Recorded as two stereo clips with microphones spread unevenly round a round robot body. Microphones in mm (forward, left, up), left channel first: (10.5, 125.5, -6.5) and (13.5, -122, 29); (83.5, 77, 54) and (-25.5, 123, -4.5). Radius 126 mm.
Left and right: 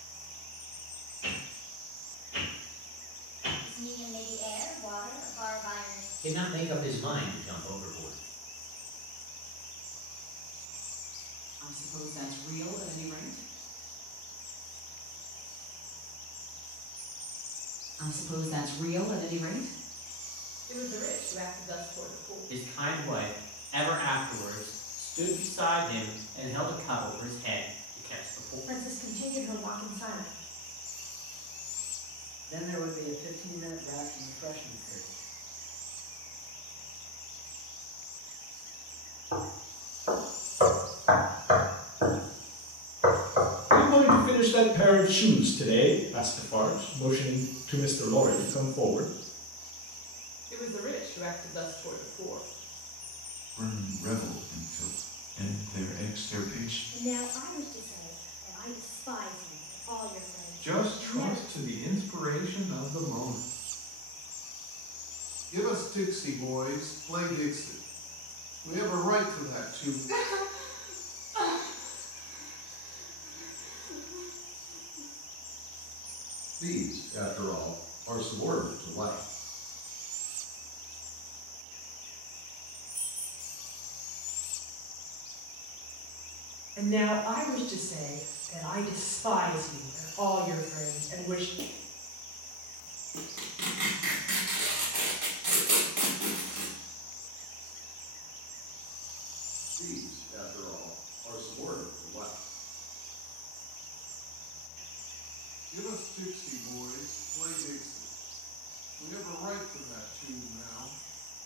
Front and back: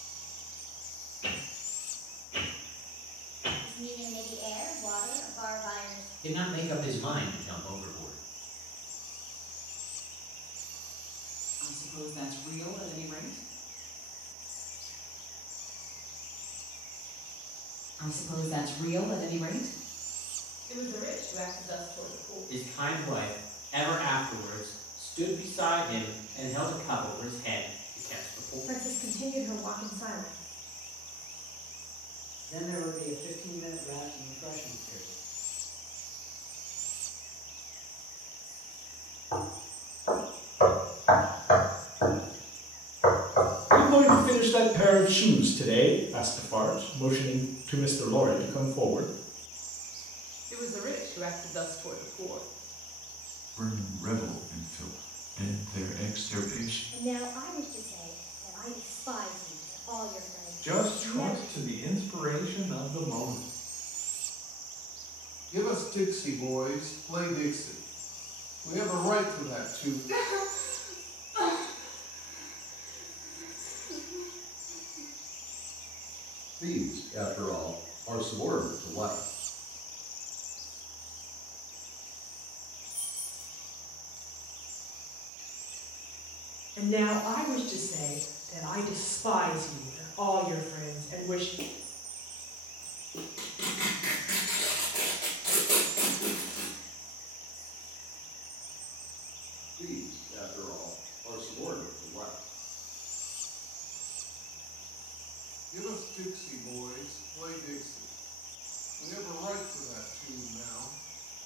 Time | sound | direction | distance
1.2 | a whoosh | 50° right | 1.2 m
3.6 | a woman speaking | 25° left | 1.1 m
6.2 | a man speaking | 10° right | 1.0 m
11.6 | a woman speaking | 20° right | 1.4 m
18.0 | a woman speaking | 70° right | 1.9 m
20.7 | a woman speaking | 15° right | 1.3 m
22.5 | a man speaking | 80° right | 1.3 m
28.7 | a woman speaking | 40° right | 1.7 m
32.5 | a man speaking | 95° right | 1.1 m
39.3 | knocking | 30° right | 0.9 m
43.7 | a man speaking | 90° left | 1.0 m
50.5 | a woman speaking | 95° left | 0.9 m
53.6 | a man speaking | 135° right | 1.4 m
56.9 | a woman speaking | 155° left | 0.8 m
60.6 | a man speaking | 120° right | 1.1 m
65.5 | a man speaking | 75° right | 1.9 m
70.1 | a gasp | 25° right | 1.9 m
76.6 | a man speaking | 110° right | 1.6 m
82.9 | keys jangling | 15° right | 1.4 m
86.8 | a woman speaking | 5° left | 1.2 m
91.6 | footsteps | 130° right | 0.7 m
93.4 | tearing paper | 75° right | 1.3 m
99.8 | a man speaking | 90° right | 1.3 m
105.7 | a man speaking | 70° right | 1.6 m